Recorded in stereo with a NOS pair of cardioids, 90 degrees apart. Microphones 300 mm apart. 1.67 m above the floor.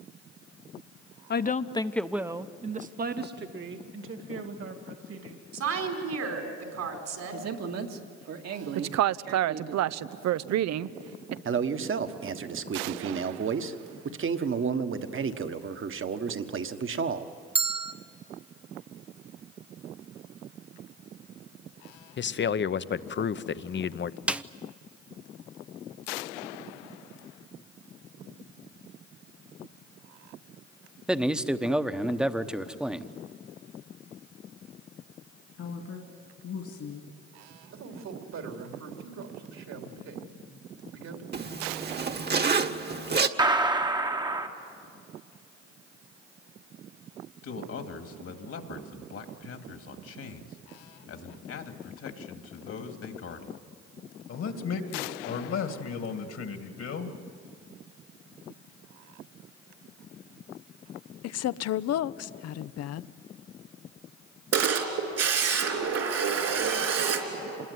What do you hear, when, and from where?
1.3 s a woman speaking: 40° left, 0.9 m; by 5.4 s 55° right, 3 m
5.5 s a woman speaking: 70° right, 5 m
7.3 s a man speaking: 65° right, 2.5 m
8.8 s a woman speaking: 70° right, 0.7 m
11.4 s a man speaking: 45° right, 1.5 m
17.6 s a bell: 20° right, 0.9 m
22.2 s a man speaking: 40° left, 0.8 m
24.3 s a snare drum: 5° right, 0.5 m
31.1 s a man speaking: straight ahead, 1.0 m
35.6 s a woman speaking: 60° left, 2.5 m
37.7 s a man speaking: 70° right, 3.5 m
41.3 s a zipper: 35° right, 1.5 m
43.4 s a gunshot: 15° right, 1.1 m
47.4 s a man speaking: 60° left, 2 m
54.3 s a man speaking: 65° left, 2 m
61.2 s a woman speaking: 65° left, 0.7 m
64.5 s a camera shutter: 60° right, 3.5 m